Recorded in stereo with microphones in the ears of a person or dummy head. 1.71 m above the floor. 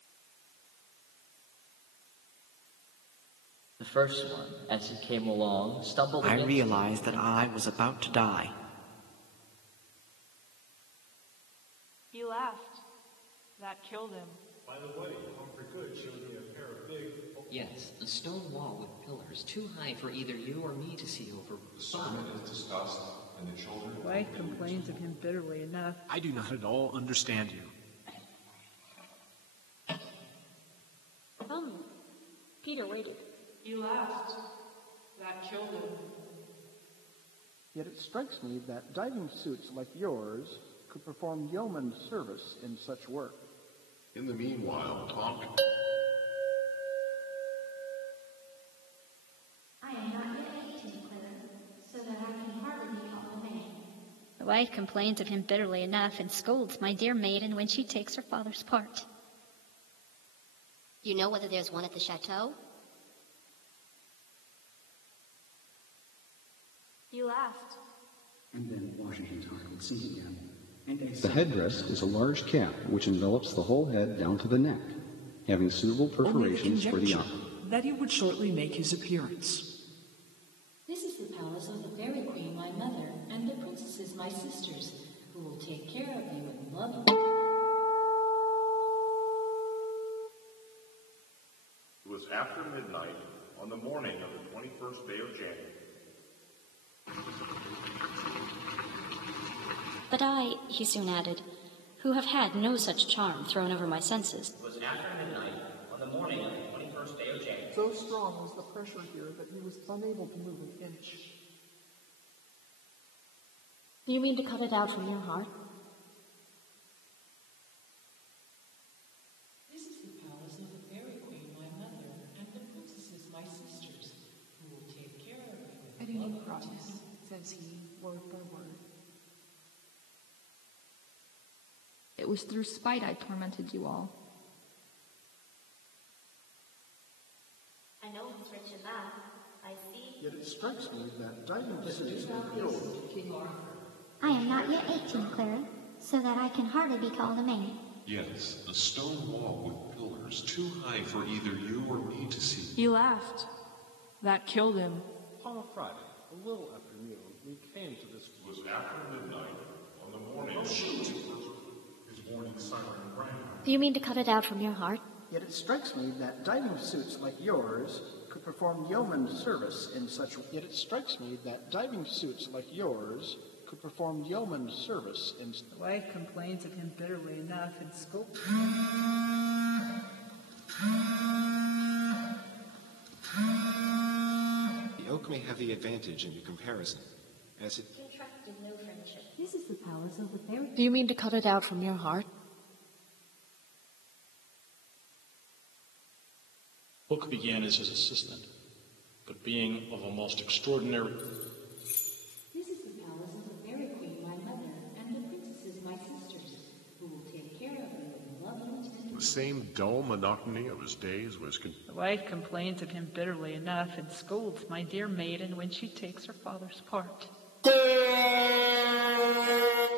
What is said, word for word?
The first one, as he came along, stumbled I realized that I was about to die. He laughed. That killed him. By the way, Humphrey Good showed me a pair of big... Yes, a stone wall with pillars too high for either you or me to see over. The sermon is discussed, and the children... Wife complains of him bitterly enough. I do not at all understand you. Come. Peter waited. He laughed. That killed him. Yet it strikes me that diving suits like yours could perform yeoman service in such work. In the meanwhile, Tom... I am not yet eighteen, Claire, so that I can hardly be called a maid. The wife complains of him bitterly enough and scolds my dear maiden when she takes her father's part. You know whether there's one at the chateau? He laughed. And then Washington's heart would sink again. And the headdress is a large cap which envelops the whole head down to the neck, having suitable perforations for the eye. That he would shortly make his appearance. This is the palace of the Fairy Queen, my mother, and the princesses, my sisters, who will take care of you and love you. It was after midnight on the morning of the twenty-first day of January. But I, he soon added, who have had no such charm thrown over my senses. It was after midnight on the morning of the twenty-first day of January. So strong was the pressure here that he was unable to move an inch. Do you mean to cut it out from your heart? This is the palace of the Fairy Queen, my mother, and the princesses, my sisters, who will take care of you. And you promise, says he, word by word. It was through spite I tormented you all. I know he's rich enough. I see. Yet it strikes me that diving suits were killed King Arthur. I am not yet eighteen, Clara, so that I can hardly be called a maid. Yes, a stone wall with pillars too high for either you or me to see. He laughed. That killed him. On a Friday, a little after noon, we came to this. It was after midnight on the morning. Oh, shoot. Morning siren rang. Do you mean to cut it out from your heart? Yet it strikes me that diving suits like yours could perform yeoman service in such. Yet it strikes me that diving suits like yours could perform yeoman service in. The wife complains of him bitterly enough and scolds him. The oak may have the advantage in your comparison, as it contracted no friendship. This is the palace of the Fairy. Do you mean to cut it out from your heart? Hook began as his assistant, but being of a most extraordinary... This is the palace of the Fairy Queen, my mother, and the princesses, my sisters, who will take care of you and love you tenderly. The same dull monotony of his days was... Con the wife complains of him bitterly enough and scolds my dear maiden when she takes her father's part.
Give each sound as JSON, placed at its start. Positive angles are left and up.
{"t": 3.8, "sound": "a man speaking", "side_deg": -25, "distance_m": 1.5}
{"t": 6.2, "sound": "a man speaking", "side_deg": -40, "distance_m": 0.8}
{"t": 12.1, "sound": "a woman speaking", "side_deg": 10, "distance_m": 1.2}
{"t": 14.7, "sound": "a man speaking", "side_deg": -20, "distance_m": 7.0}
{"t": 17.5, "sound": "a man speaking", "side_deg": 55, "distance_m": 2.5}
{"t": 21.8, "sound": "a man speaking", "side_deg": -25, "distance_m": 8.5}
{"t": 23.9, "sound": "a woman speaking", "side_deg": 55, "distance_m": 0.6}
{"t": 26.1, "sound": "a man speaking", "side_deg": -70, "distance_m": 0.8}
{"t": 28.1, "sound": "a clink", "side_deg": 15, "distance_m": 1.9}
{"t": 31.5, "sound": "a woman speaking", "side_deg": 30, "distance_m": 1.1}
{"t": 33.6, "sound": "a woman speaking", "side_deg": -60, "distance_m": 6.5}
{"t": 37.8, "sound": "a man speaking", "side_deg": -15, "distance_m": 0.7}
{"t": 44.1, "sound": "a man speaking", "side_deg": 60, "distance_m": 3.0}
{"t": 45.6, "sound": "a bell", "side_deg": -15, "distance_m": 1.1}
{"t": 49.8, "sound": "a woman speaking", "side_deg": -65, "distance_m": 5.0}
{"t": 54.4, "sound": "a woman speaking", "side_deg": -70, "distance_m": 0.6}
{"t": 61.0, "sound": "a woman speaking", "side_deg": -70, "distance_m": 0.7}
{"t": 67.1, "sound": "a woman speaking", "side_deg": 65, "distance_m": 1.2}
{"t": 68.5, "sound": "a man speaking", "side_deg": 65, "distance_m": 3.5}
{"t": 71.2, "sound": "a man speaking", "side_deg": 35, "distance_m": 0.7}
{"t": 76.2, "sound": "a woman speaking", "side_deg": -40, "distance_m": 1.2}
{"t": 80.9, "sound": "a woman speaking", "side_deg": -25, "distance_m": 5.0}
{"t": 87.1, "sound": "a guitar", "side_deg": 25, "distance_m": 0.5}
{"t": 92.0, "sound": "a man speaking", "side_deg": 15, "distance_m": 4.0}
{"t": 97.1, "sound": "boiling", "side_deg": 50, "distance_m": 2.0}
{"t": 100.1, "sound": "a woman speaking", "side_deg": -30, "distance_m": 0.9}
{"t": 104.6, "sound": "a man speaking", "side_deg": -85, "distance_m": 8.5}
{"t": 107.7, "sound": "a woman speaking", "side_deg": -40, "distance_m": 1.3}
{"t": 114.1, "sound": "a woman speaking", "side_deg": 30, "distance_m": 1.2}
{"t": 119.7, "sound": "a woman speaking", "side_deg": -40, "distance_m": 8.0}
{"t": 126.0, "sound": "a woman speaking", "side_deg": -45, "distance_m": 2.0}
{"t": 132.2, "sound": "a woman speaking", "side_deg": 60, "distance_m": 0.6}
{"t": 138.0, "sound": "a woman speaking", "side_deg": 10, "distance_m": 7.5}
{"t": 140.2, "sound": "a man speaking", "side_deg": 75, "distance_m": 3.5}
{"t": 141.8, "sound": "a woman speaking", "side_deg": 35, "distance_m": 6.0}
{"t": 144.2, "sound": "a woman speaking", "side_deg": -75, "distance_m": 1.0}
{"t": 148.1, "sound": "a man speaking", "side_deg": -65, "distance_m": 3.5}
{"t": 152.8, "sound": "a woman speaking", "side_deg": 55, "distance_m": 0.6}
{"t": 155.4, "sound": "a man speaking", "side_deg": -15, "distance_m": 1.3}
{"t": 158.4, "sound": "a man speaking", "side_deg": -35, "distance_m": 9.5}
{"t": 160.6, "sound": "a man speaking", "side_deg": -90, "distance_m": 9.0}
{"t": 163.7, "sound": "a woman speaking", "side_deg": -15, "distance_m": 0.9}
{"t": 165.3, "sound": "a man speaking", "side_deg": 65, "distance_m": 2.0}
{"t": 170.5, "sound": "a man speaking", "side_deg": 35, "distance_m": 1.4}
{"t": 175.7, "sound": "a woman speaking", "side_deg": 55, "distance_m": 1.9}
{"t": 178.3, "sound": "a phone buzzing", "side_deg": -75, "distance_m": 5.0}
{"t": 185.0, "sound": "a man speaking", "side_deg": -70, "distance_m": 1.3}
{"t": 187.9, "sound": "a woman speaking", "side_deg": 15, "distance_m": 5.5}
{"t": 189.4, "sound": "a woman speaking", "side_deg": 80, "distance_m": 1.4}
{"t": 190.8, "sound": "a woman speaking", "side_deg": -20, "distance_m": 0.5}
{"t": 197.1, "sound": "a man speaking", "side_deg": -30, "distance_m": 2.0}
{"t": 201.2, "sound": "keys jangling", "side_deg": 55, "distance_m": 3.0}
{"t": 202.5, "sound": "a woman speaking", "side_deg": 55, "distance_m": 4.5}
{"t": 209.1, "sound": "a man speaking", "side_deg": -55, "distance_m": 0.9}
{"t": 211.9, "sound": "a woman speaking", "side_deg": 5, "distance_m": 1.3}
{"t": 217.6, "sound": "a shout", "side_deg": -15, "distance_m": 3.0}